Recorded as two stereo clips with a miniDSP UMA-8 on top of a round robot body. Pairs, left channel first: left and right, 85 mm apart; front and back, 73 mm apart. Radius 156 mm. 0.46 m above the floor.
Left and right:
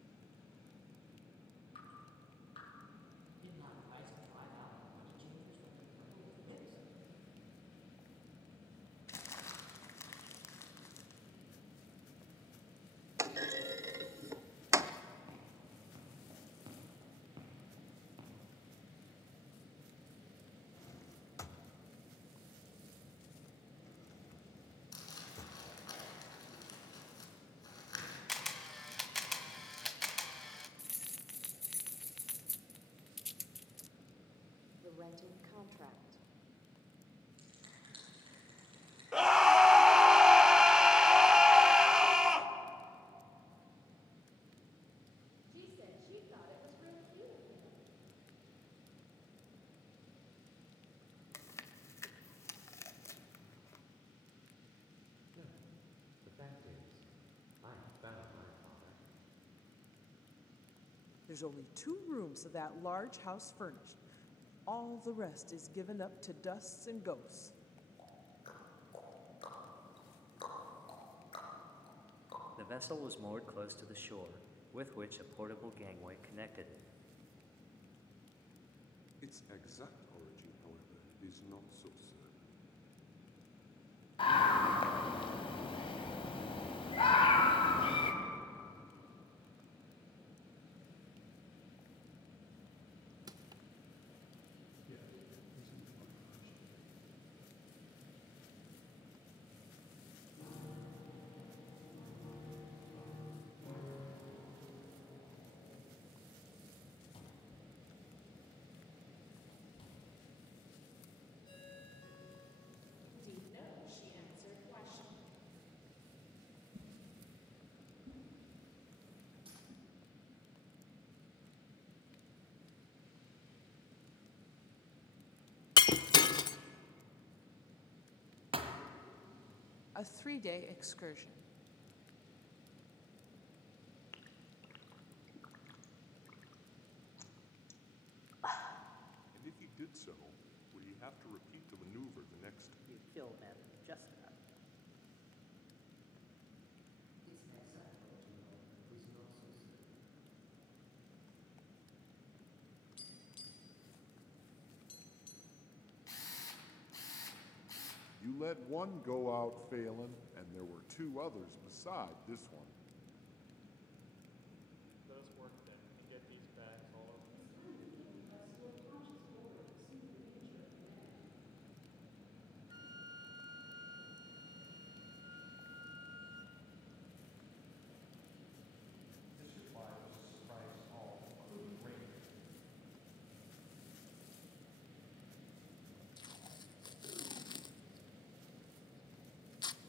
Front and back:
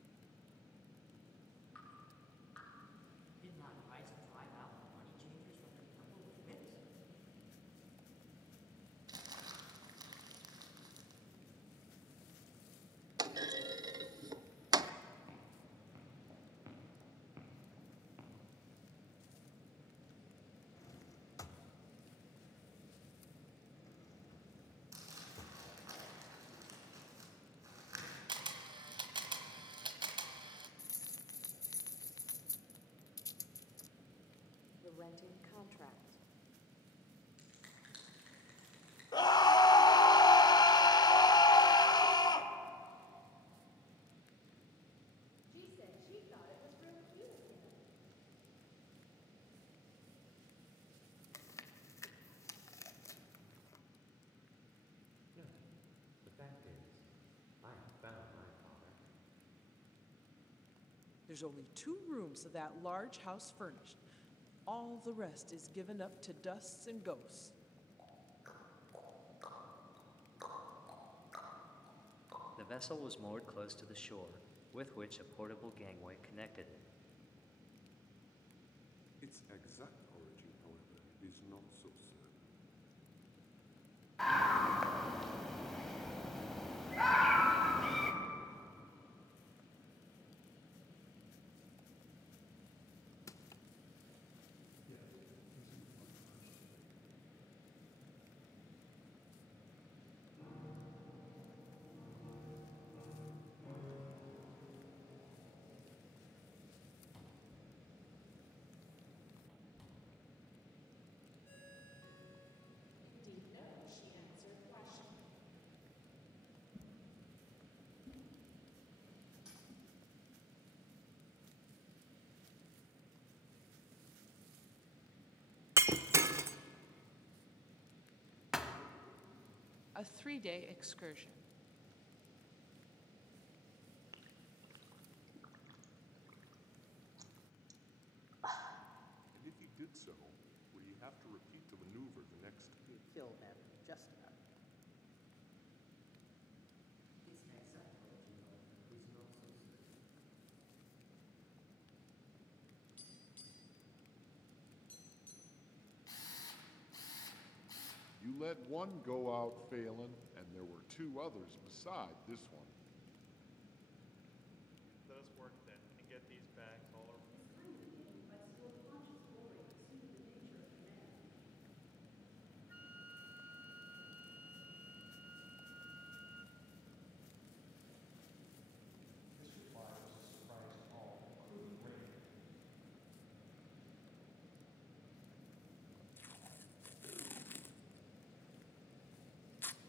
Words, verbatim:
In that case, try it out. Money changes every couple of minutes. The renting contract. She said she thought it was real cute. Yeah. The fact is, I found my father. There's only two rooms of that large house furnished. All the rest is given up to dusts and ghosts. The vessel was moored close to the shore, with which a portable gangway connected it. Its exact origin, however, is not so certain. A three-day excursion. And if he did so, would he have to repeat the maneuver the next day? You'd kill men just about. It's exact origin is not so certain. You let one go out failing, and there were two others beside this one. Let us work then and get these bags all over. This reply was a surprise to all, including Ranger.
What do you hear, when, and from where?
1.8 s dripping: 80° left, 7 m
3.4 s a man speaking: 85° right, 6 m
9.1 s crumpling: 150° left, 1.8 m
13.2 s a clunk: 145° right, 0.6 m
15.3 s footsteps: 140° right, 7 m; by 18.3 s 115° right, 4.5 m
20.8 s a drawer: 40° left, 1.3 m
24.9 s crumpling: 135° left, 4 m
28.3 s a camera shutter: 175° left, 1.4 m
30.8 s keys jangling: 5° right, 0.6 m
34.8 s a woman speaking: 45° right, 1.6 m
37.4 s a finger snap: 100° right, 8.5 m
39.1 s a scream: 10° right, 1.7 m
45.5 s a woman speaking: 50° right, 3 m
51.3 s chewing: 40° left, 1.2 m
55.4 s a man speaking: 125° right, 2.5 m
61.3 s a woman speaking: 90° left, 0.8 m
68.0 s ticking: 95° left, 4 m
72.6 s a man speaking: 65° right, 1.5 m
79.2 s a man speaking: 50° left, 2.0 m
84.2 s a scream: 90° left, 4 m
93.3 s crushing: 45° right, 0.6 m
94.9 s a man speaking: 50° left, 7 m
100.4 s a piano: 80° left, 7.5 m
107.1 s a cupboard door: 95° left, 3.5 m
111.5 s a ringtone: 60° left, 3.5 m
113.0 s a woman speaking: 45° left, 8 m
115.1 s a whoosh: 95° right, 9 m
119.5 s a dropped coin: 100° right, 9.5 m
125.8 s breaking glass: 130° left, 0.5 m
128.5 s a thud: 95° right, 1.4 m
129.9 s a woman speaking: 110° left, 0.8 m
134.1 s a gasp: 150° left, 1.3 m
139.3 s a man speaking: 140° left, 1.2 m
142.9 s a man speaking: 30° right, 1.8 m
147.3 s a man speaking: 125° right, 7 m
153.0 s tapping: 70° left, 6.5 m
156.1 s a drill: 40° left, 3.5 m
158.2 s a man speaking: 70° left, 0.8 m
165.1 s a man speaking: 80° right, 2 m
167.3 s a woman speaking: 115° right, 9 m
172.7 s a flute: 110° right, 1.9 m
179.4 s a man speaking: 155° right, 3 m
186.2 s tape being pulled: 65° left, 0.7 m